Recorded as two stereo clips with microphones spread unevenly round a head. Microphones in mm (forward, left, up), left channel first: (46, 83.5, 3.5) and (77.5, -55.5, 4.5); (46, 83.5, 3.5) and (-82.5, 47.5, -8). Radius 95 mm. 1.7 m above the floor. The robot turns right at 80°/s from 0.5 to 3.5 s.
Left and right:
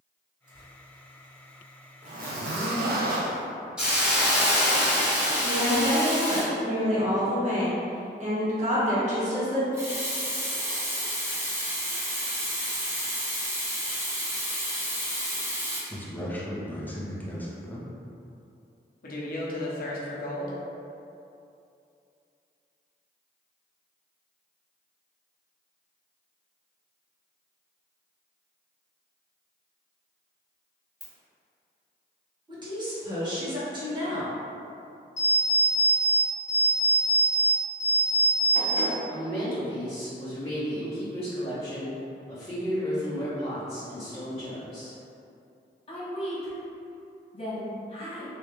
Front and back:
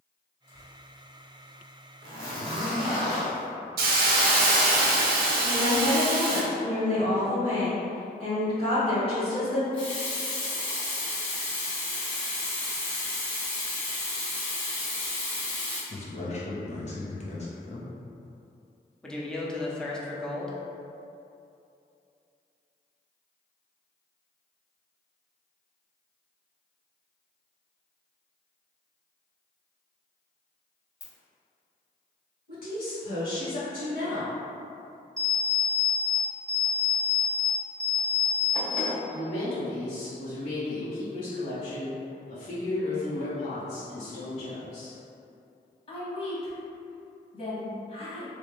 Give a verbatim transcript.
And I bet it wasn't nearly all the way, and got there just as the Would you yield to the thirst for gold? What do you suppose she's up to now? On the mantelpiece was arrayed the innkeeper's collection of figured earthenware pots and stone jugs. I weep. Then I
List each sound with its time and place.
0.5 s tearing paper: 5° right, 1.5 m; by 0.7 s 10° left, 1.5 m
2.0 s a zipper: 140° right, 0.6 m; by 3.4 s 30° right, 0.6 m
3.8 s a hiss: 165° right, 0.5 m
5.4 s a woman speaking: 40° right, 1.7 m
9.7 s a running tap: 10° right, 2.0 m
15.9 s a man speaking: 25° left, 0.9 m
19.0 s a man speaking: 100° left, 0.9 m
31.0 s a ringtone: 15° left, 1.5 m
32.5 s a woman speaking: 20° right, 1.8 m
35.2 s an alarm clock: 95° left, 1.4 m
39.1 s a woman speaking: 20° left, 1.8 m
45.9 s a woman speaking: 55° left, 1.5 m